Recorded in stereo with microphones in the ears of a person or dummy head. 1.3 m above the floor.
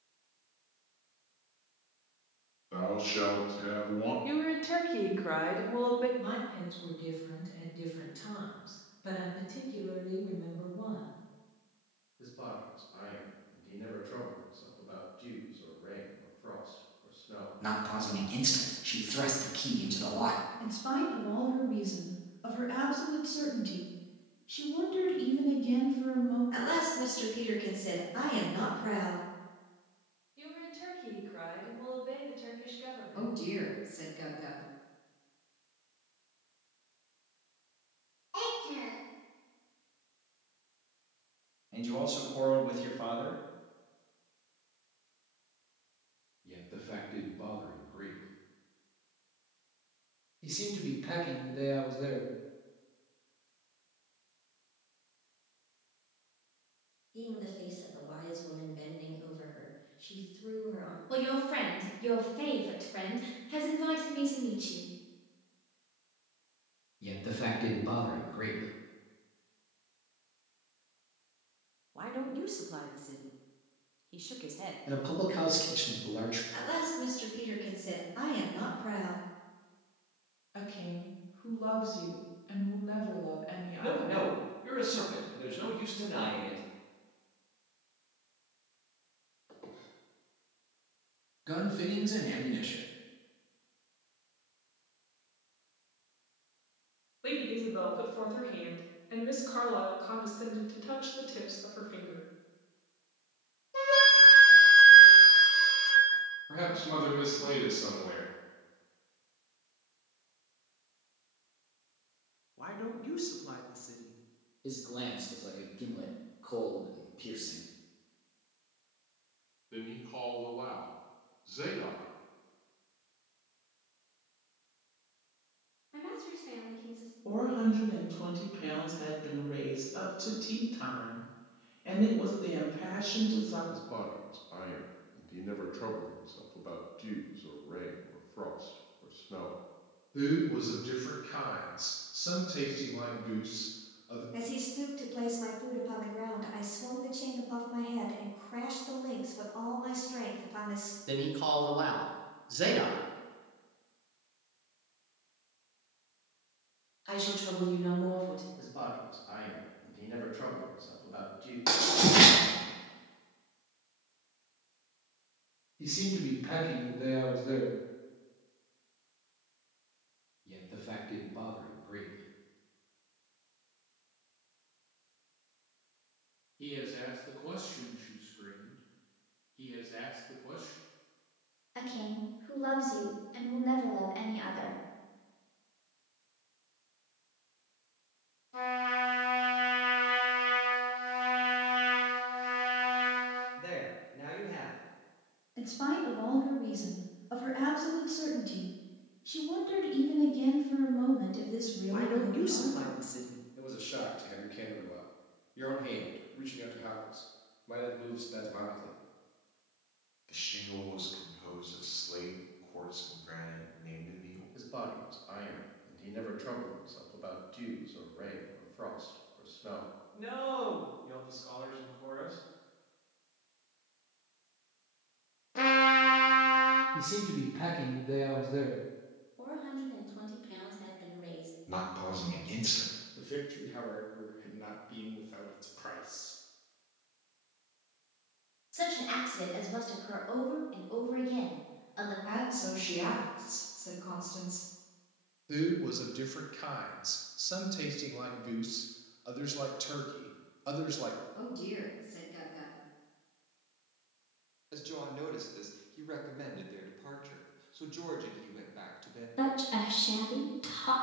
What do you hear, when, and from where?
2.7 s a man speaking: 45° left (ahead or behind), 1.8 m; by 4.1 s 35° left (ahead or behind), 0.7 m
4.2 s a woman speaking: 10° left (ahead or behind), 0.5 m
6.2 s a woman speaking: 70° left (ahead or behind), 1.5 m
12.2 s a man speaking: 55° left (ahead or behind), 1.1 m
17.6 s a man speaking: 5° left (ahead or behind), 1.5 m
20.6 s a woman speaking: 50° left (ahead or behind), 1.2 m
26.5 s a woman speaking: 55° left (ahead or behind), 1.6 m
30.4 s a woman speaking: 15° left (ahead or behind), 1.7 m
33.1 s a woman speaking: 70° left (ahead or behind), 1.5 m
38.3 s a child speaking: 60° left (ahead or behind), 1.4 m
41.7 s a man speaking: 15° right (ahead or behind), 1.2 m
46.4 s a man speaking: 55° left (ahead or behind), 1.9 m
50.4 s a man speaking: centre (ahead or behind), 1.3 m
57.1 s a woman speaking: 50° left (ahead or behind), 1.5 m
61.1 s a woman speaking: 40° left (ahead or behind), 1.9 m
67.0 s a man speaking: 70° left (ahead or behind), 1.2 m
72.0 s a woman speaking: 30° right (ahead or behind), 0.5 m
74.9 s a man speaking: 10° left (ahead or behind), 1.0 m
76.5 s a woman speaking: 35° left (ahead or behind), 1.7 m
80.5 s a woman speaking: 65° left (ahead or behind), 1.3 m
83.8 s a man speaking: 50° left (ahead or behind), 1.0 m
89.5 s a squeak: 15° left (ahead or behind), 1.1 m
91.5 s a man speaking: 15° right (ahead or behind), 1.2 m
97.2 s a woman speaking: 65° left (ahead or behind), 1.3 m
103.7 s a flute: 60° left (ahead or behind), 1.5 m
106.5 s a man speaking: 25° left (ahead or behind), 1.4 m
112.6 s a woman speaking: 70° left (ahead or behind), 0.6 m
114.6 s a man speaking: 15° left (ahead or behind), 0.5 m
119.7 s a man speaking: 10° left (ahead or behind), 1.3 m
125.9 s a woman speaking: 65° left (ahead or behind), 1.3 m
127.2 s a woman speaking: 45° left (ahead or behind), 1.7 m
133.7 s a man speaking: 20° left (ahead or behind), 0.6 m
140.1 s a man speaking: 40° left (ahead or behind), 1.0 m
144.3 s a woman speaking: 5° left (ahead or behind), 1.7 m
151.1 s a man speaking: 75° right (ahead or behind), 0.8 m
157.1 s a woman speaking: 35° left (ahead or behind), 1.5 m
158.6 s a man speaking: 20° left (ahead or behind), 1.4 m
161.7 s writing: 25° left (ahead or behind), 1.6 m
165.8 s a man speaking: 20° left (ahead or behind), 1.3 m
170.4 s a man speaking: 30° left (ahead or behind), 1.7 m
176.6 s a man speaking: 40° left (ahead or behind), 1.2 m
181.8 s a woman speaking: 65° left (ahead or behind), 1.0 m
188.5 s a trumpet: 55° left (ahead or behind), 1.9 m
193.6 s a man speaking: 30° left (ahead or behind), 0.6 m
195.6 s a woman speaking: 20° left (ahead or behind), 1.3 m
201.9 s a woman speaking: 45° left (ahead or behind), 0.6 m
203.6 s a man speaking: 45° left (ahead or behind), 0.9 m
210.3 s a man speaking: 60° left (ahead or behind), 0.9 m
214.5 s a man speaking: centre (ahead or behind), 1.2 m
220.1 s a man speaking: 40° left (ahead or behind), 1.6 m
225.6 s a trumpet: 50° left (ahead or behind), 0.5 m
226.9 s a man speaking: centre (ahead or behind), 0.7 m
229.4 s a woman speaking: 55° left (ahead or behind), 1.9 m
231.7 s a man speaking: 30° left (ahead or behind), 0.6 m
233.2 s a man speaking: 25° left (ahead or behind), 0.7 m
238.7 s a woman speaking: 50° left (ahead or behind), 1.5 m
242.2 s a woman speaking: 60° left (ahead or behind), 1.4 m
245.5 s a man speaking: 20° right (ahead or behind), 0.7 m
251.3 s a woman speaking: 70° left (ahead or behind), 0.7 m
254.7 s a woman speaking: 30° right (ahead or behind), 0.8 m
259.4 s a woman speaking: 35° left (ahead or behind), 0.9 m